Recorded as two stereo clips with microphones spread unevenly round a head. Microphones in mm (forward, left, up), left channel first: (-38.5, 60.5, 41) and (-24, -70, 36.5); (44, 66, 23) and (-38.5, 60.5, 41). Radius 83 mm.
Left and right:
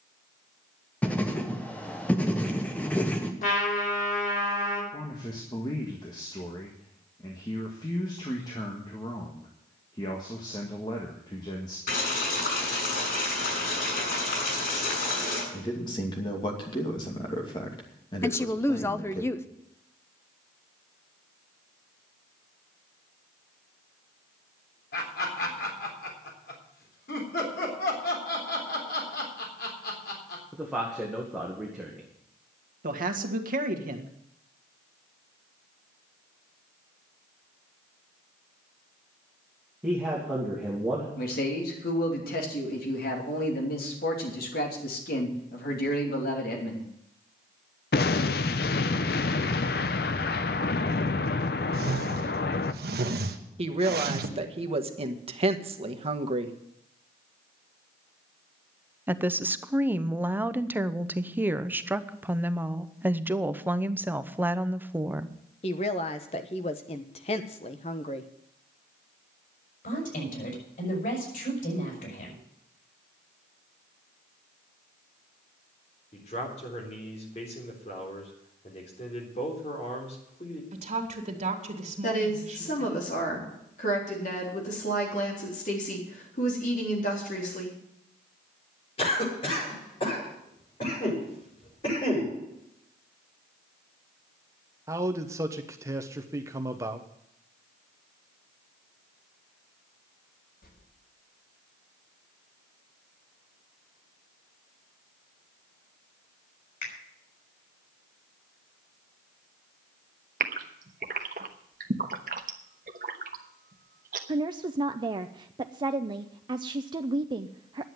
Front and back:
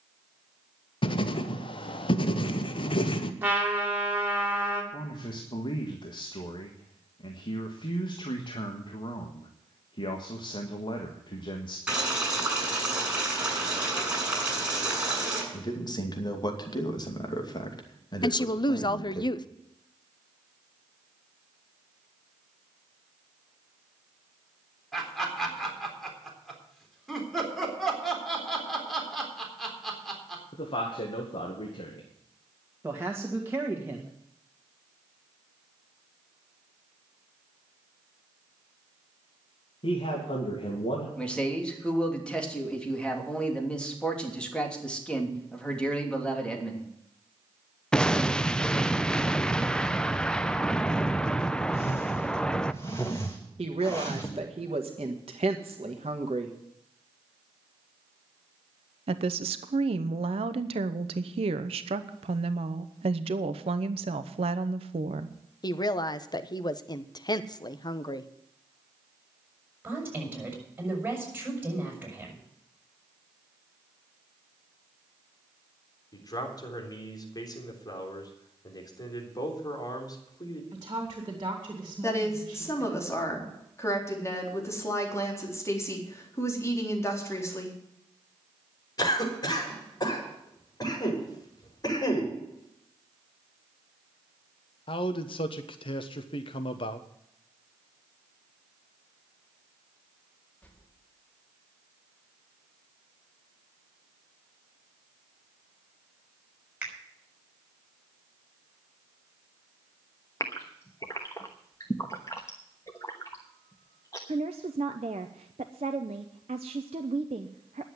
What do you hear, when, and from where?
1.0 s writing: 15° left, 1.0 m
3.4 s a trumpet: 120° left, 3 m
4.9 s a man speaking: 30° left, 1.5 m
11.9 s boiling: 105° left, 8 m
15.5 s a man speaking: 35° left, 2.5 m
18.2 s a woman speaking: 25° left, 0.6 m
24.9 s laughter: 95° left, 3.5 m
30.5 s a man speaking: straight ahead, 1.9 m
32.8 s a man speaking: 100° right, 1.5 m
39.8 s a man speaking: 5° left, 2.5 m
41.2 s a man speaking: 80° left, 3 m
47.9 s an explosion: 90° left, 0.6 m
51.7 s a whoosh: 75° right, 1.1 m
53.6 s a woman speaking: 130° right, 1.2 m
59.1 s a woman speaking: 160° right, 0.8 m
65.6 s a woman speaking: 45° left, 0.9 m
69.8 s a woman speaking: 115° left, 6.5 m
76.1 s a man speaking: 45° left, 3.5 m
80.7 s a woman speaking: 115° right, 2.5 m
82.0 s a woman speaking: 60° left, 4 m
89.0 s a cough: 40° left, 5.5 m
94.9 s a man speaking: 15° right, 1.1 m
100.6 s a whoosh: 75° left, 2 m
106.8 s a finger snap: 110° left, 6 m
110.4 s a gasp: 75° right, 0.9 m
114.3 s a woman speaking: 140° right, 0.6 m